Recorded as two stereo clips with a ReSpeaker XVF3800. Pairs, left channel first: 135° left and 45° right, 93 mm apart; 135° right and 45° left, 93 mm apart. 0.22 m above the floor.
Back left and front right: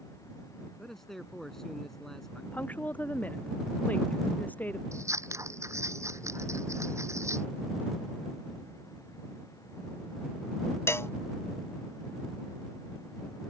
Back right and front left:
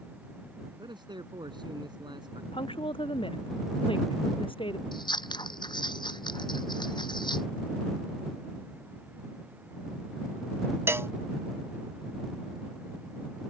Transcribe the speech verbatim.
Let us therefore assume this last time. Punctual to the minute. Late in a state of...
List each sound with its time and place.
0.8 s a man speaking: 50° left
2.5 s a woman speaking: 150° right
4.9 s scissors: 100° right
10.9 s a cowbell: 90° left